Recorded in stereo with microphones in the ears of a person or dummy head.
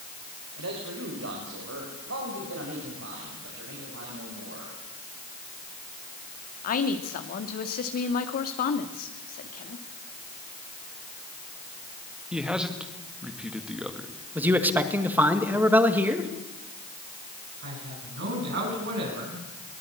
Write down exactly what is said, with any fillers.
And as for you, John Silver, how long have you been on Agent Line, but you're Agent Line no more? I need someone to assist me in my correspondence, said Kenneth. He hasn't, repeated the other. Was you expecting to find Arabella here? I have no doubt whatever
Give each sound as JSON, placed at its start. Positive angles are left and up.
{"t": 0.6, "sound": "a man speaking", "side_deg": -85, "distance_m": 4.5}
{"t": 6.6, "sound": "a woman speaking", "side_deg": 50, "distance_m": 1.9}
{"t": 12.3, "sound": "a man speaking", "side_deg": -5, "distance_m": 2.0}
{"t": 14.3, "sound": "a man speaking", "side_deg": -15, "distance_m": 1.9}
{"t": 17.6, "sound": "a man speaking", "side_deg": -60, "distance_m": 8.5}